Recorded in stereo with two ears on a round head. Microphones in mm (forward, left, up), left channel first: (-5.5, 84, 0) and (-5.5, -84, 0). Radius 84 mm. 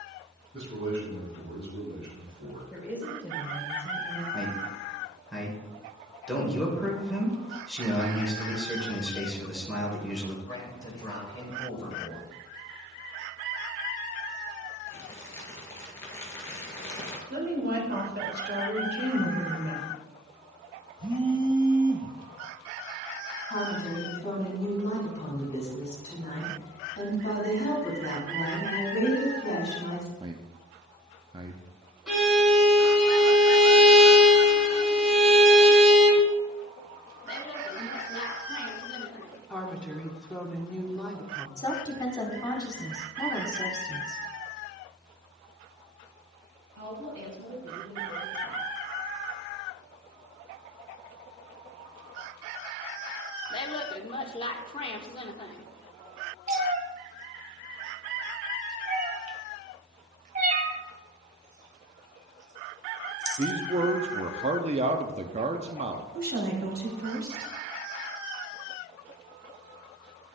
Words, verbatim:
This relation, therefore, is a relation for. There is a divine. I, I, don't you approve of him? Shinoan hastily searching his face for the smile that usually threatened to drop him overboard. Let me wipe off that strawberry jam over your mouth. However, he brought a new light upon the business tonight, and by the help of that light, I greatly flash my... I... I... Arbiter, he's thrown a new light upon... Self-defense on consciousness, not on substance. All will answer the vision of They look as much like tramps as anything. These words were hardly out of the guard's mouth. Who shall I go to first?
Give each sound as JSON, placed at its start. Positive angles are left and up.
{"t": 0.5, "sound": "a man speaking", "side_deg": -30, "distance_m": 4.5}
{"t": 2.7, "sound": "a woman speaking", "side_deg": -10, "distance_m": 2.5}
{"t": 4.3, "sound": "a man speaking", "side_deg": 0, "distance_m": 2.5}
{"t": 10.4, "sound": "a man speaking", "side_deg": 20, "distance_m": 3.0}
{"t": 14.9, "sound": "crumpling", "side_deg": 15, "distance_m": 1.9}
{"t": 17.3, "sound": "a woman speaking", "side_deg": -50, "distance_m": 2.5}
{"t": 21.0, "sound": "a phone buzzing", "side_deg": -25, "distance_m": 1.6}
{"t": 23.5, "sound": "a woman speaking", "side_deg": 35, "distance_m": 4.5}
{"t": 30.2, "sound": "a man speaking", "side_deg": -25, "distance_m": 0.6}
{"t": 32.1, "sound": "a violin", "side_deg": -5, "distance_m": 3.0}
{"t": 37.2, "sound": "a woman speaking", "side_deg": 45, "distance_m": 3.5}
{"t": 39.5, "sound": "a woman speaking", "side_deg": 5, "distance_m": 1.3}
{"t": 41.6, "sound": "a woman speaking", "side_deg": 20, "distance_m": 1.4}
{"t": 46.8, "sound": "a woman speaking", "side_deg": -75, "distance_m": 5.0}
{"t": 53.5, "sound": "a woman speaking", "side_deg": 30, "distance_m": 1.2}
{"t": 56.5, "sound": "a cat meowing", "side_deg": -40, "distance_m": 1.0}
{"t": 63.4, "sound": "a man speaking", "side_deg": -35, "distance_m": 0.7}
{"t": 66.1, "sound": "a woman speaking", "side_deg": -50, "distance_m": 2.5}